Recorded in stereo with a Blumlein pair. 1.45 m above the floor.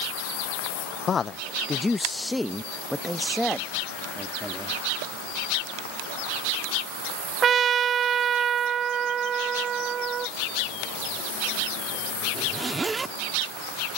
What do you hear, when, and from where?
1.1 s a man speaking: 25° left; by 4.8 s 5° right
7.4 s a trumpet: 25° right
12.3 s a zipper: 10° right